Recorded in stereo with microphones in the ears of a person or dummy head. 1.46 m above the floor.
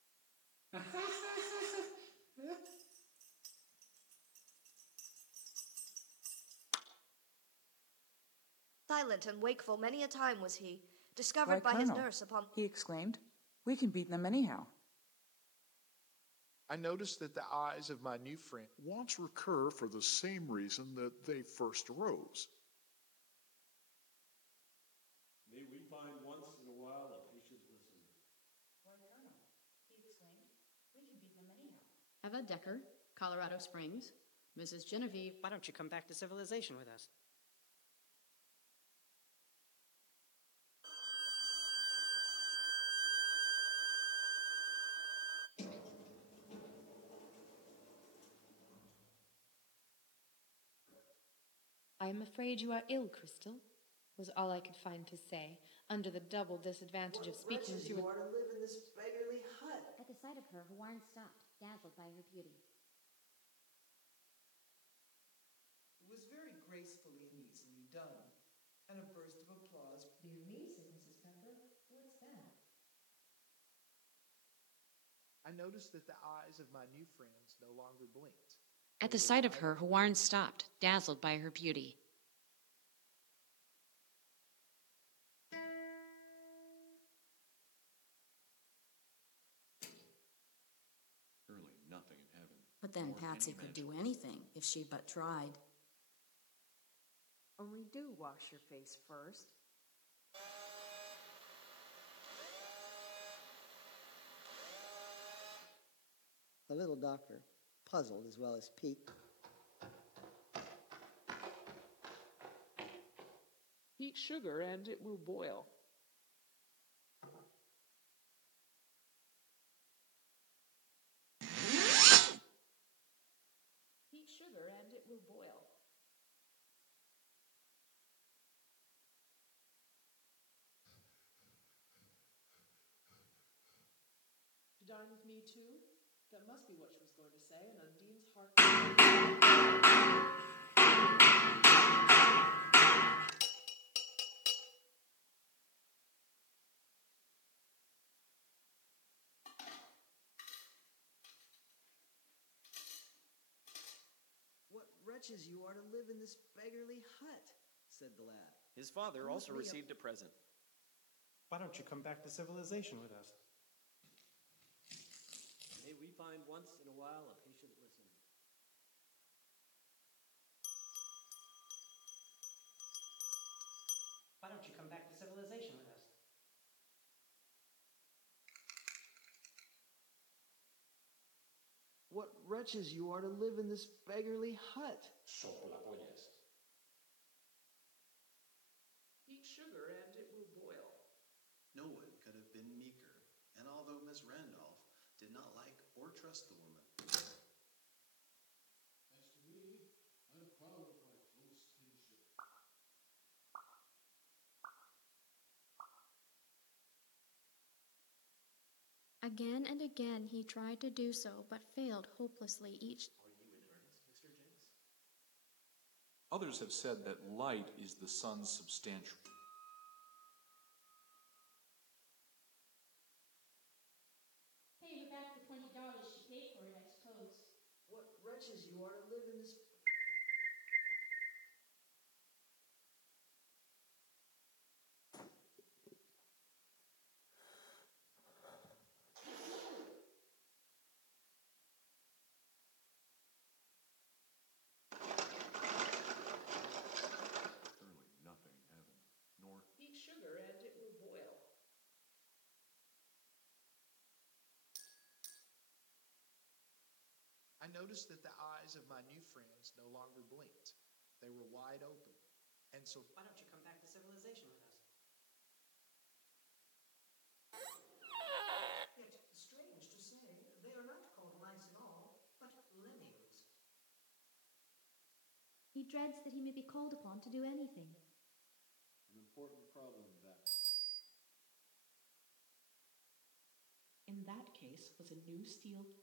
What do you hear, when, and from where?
0.7 s laughter: 15° right (ahead or behind), 3.5 m
2.6 s keys jangling: 80° right, 6.5 m
6.7 s a clap: 70° left (ahead or behind), 0.9 m
8.9 s a woman speaking: 80° right, 1.0 m
11.5 s a woman speaking: 15° left (ahead or behind), 0.6 m
16.7 s a man speaking: centre (ahead or behind), 0.6 m
18.8 s a man speaking: 55° left (ahead or behind), 0.6 m
25.5 s a man speaking: 40° left (ahead or behind), 7.5 m
28.8 s a woman speaking: 35° left (ahead or behind), 7.5 m
32.2 s a woman speaking: 75° left (ahead or behind), 0.9 m
35.4 s a man speaking: 65° left (ahead or behind), 0.6 m
40.8 s a violin: 20° right (ahead or behind), 0.7 m
45.6 s a sliding door: 35° left (ahead or behind), 7.5 m
52.0 s a woman speaking: 35° left (ahead or behind), 1.2 m
57.1 s a man speaking: 55° right (ahead or behind), 6 m
60.0 s a woman speaking: 25° left (ahead or behind), 1.4 m
66.0 s a woman speaking: 65° left (ahead or behind), 5.5 m
70.2 s a woman speaking: 50° left (ahead or behind), 8 m
75.4 s a man speaking: 55° right (ahead or behind), 0.8 m
79.0 s a woman speaking: 60° right (ahead or behind), 0.6 m
85.5 s a guitar: 70° left (ahead or behind), 5.5 m
89.8 s a microwave: 45° left (ahead or behind), 1.9 m
91.5 s a man speaking: 55° right (ahead or behind), 2 m
92.8 s a woman speaking: 70° left (ahead or behind), 1.1 m
97.6 s a woman speaking: 15° left (ahead or behind), 1.4 m
100.3 s a phone buzzing: 30° right (ahead or behind), 7 m
106.7 s a man speaking: 65° left (ahead or behind), 0.7 m
109.1 s running footsteps: 50° right (ahead or behind), 4 m; by 113.4 s 5° right (ahead or behind), 8 m
114.0 s a woman speaking: 25° left (ahead or behind), 0.9 m
117.2 s knocking: 75° left (ahead or behind), 7 m
121.4 s a zipper: 65° right (ahead or behind), 0.5 m
124.1 s a woman speaking: 30° left (ahead or behind), 2.5 m
130.8 s breathing: 80° left, 5.5 m
134.8 s a woman speaking: 30° left (ahead or behind), 4 m
138.6 s hammering: 20° left (ahead or behind), 1.9 m
143.4 s a bell: 55° left (ahead or behind), 1.6 m
149.4 s dishes clattering: 45° left (ahead or behind), 3 m
154.7 s a man speaking: 70° left (ahead or behind), 1.1 m
158.8 s a man speaking: 45° right (ahead or behind), 0.9 m
161.5 s a man speaking: 40° left (ahead or behind), 1.7 m
164.0 s tearing paper: 10° left (ahead or behind), 9 m
165.8 s a man speaking: 50° right (ahead or behind), 2.5 m
170.6 s a bell: 65° left (ahead or behind), 1.2 m
174.4 s a man speaking: 5° left (ahead or behind), 9 m
178.5 s a rattle: 60° right (ahead or behind), 2.5 m
182.1 s a man speaking: 20° right (ahead or behind), 1.2 m
185.3 s a man speaking: 60° right (ahead or behind), 4 m
189.3 s a woman speaking: 75° right (ahead or behind), 5.5 m
191.7 s a man speaking: 80° right, 4 m
197.0 s a door slam: 80° right, 3 m
199.1 s a man speaking: 25° left (ahead or behind), 9 m
202.4 s a pop: 50° right (ahead or behind), 3 m
209.2 s a woman speaking: 70° left (ahead or behind), 0.8 m
213.2 s a man speaking: 70° right (ahead or behind), 6.5 m
216.3 s a man speaking: 30° right (ahead or behind), 1.6 m
219.2 s a guitar: 90° right, 3.5 m
224.8 s a woman speaking: 30° left (ahead or behind), 9 m
227.9 s a man speaking: 25° left (ahead or behind), 7 m
229.9 s an alarm: 45° right (ahead or behind), 6.5 m
235.1 s breathing: 20° left (ahead or behind), 1.0 m
239.2 s a zipper: 45° right (ahead or behind), 8 m
244.9 s a rattle: 40° right (ahead or behind), 2 m
247.8 s a man speaking: 10° left (ahead or behind), 2.5 m
249.8 s a woman speaking: 45° left (ahead or behind), 5.5 m
254.8 s a bell: 55° right (ahead or behind), 5.5 m
257.6 s a man speaking: 75° right (ahead or behind), 1.6 m
263.2 s a man speaking: 75° right (ahead or behind), 5 m
267.5 s a squeak: 20° right (ahead or behind), 0.8 m
269.0 s a man speaking: 85° left, 6 m
275.8 s a woman speaking: 80° left, 1.3 m
279.1 s a man speaking: 35° left (ahead or behind), 3.5 m
280.5 s a bicycle bell: 75° right (ahead or behind), 3.5 m
284.1 s a woman speaking: 35° right (ahead or behind), 2.5 m